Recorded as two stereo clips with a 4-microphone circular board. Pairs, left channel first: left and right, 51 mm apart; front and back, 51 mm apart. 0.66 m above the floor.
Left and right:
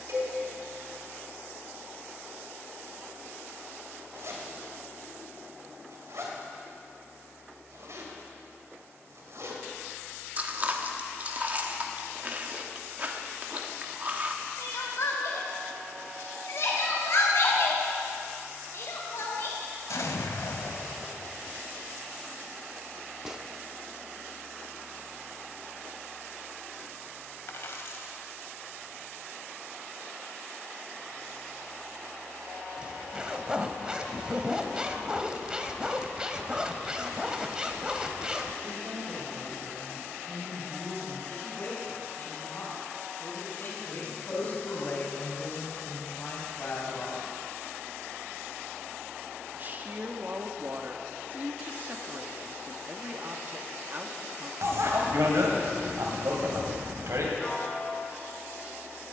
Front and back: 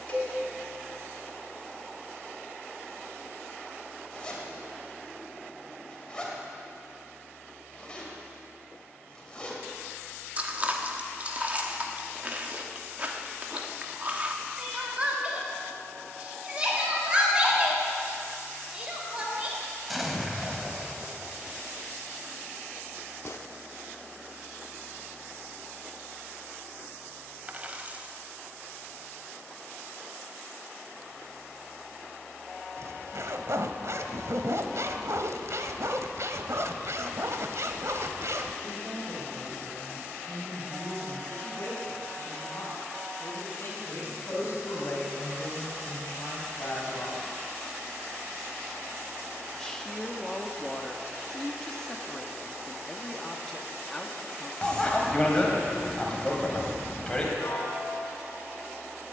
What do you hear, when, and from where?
0.1 s a cowbell: 65° right, 3.5 m
4.2 s a zipper: 70° right, 3 m
10.4 s chewing: 135° right, 1.3 m
14.6 s crying: 110° left, 3 m
19.9 s an explosion: 95° left, 1.5 m
23.2 s a gunshot: 15° right, 0.9 m
27.5 s a dropped coin: 120° left, 1.2 m
32.8 s a zipper: 165° right, 0.9 m
38.6 s a woman speaking: 130° right, 3 m
41.3 s a man speaking: 45° left, 5.5 m
43.9 s a woman speaking: 35° left, 4 m
49.5 s a woman speaking: 75° right, 1.0 m
54.6 s a bicycle bell: 70° right, 2.5 m
57.4 s a piano: 20° left, 2.5 m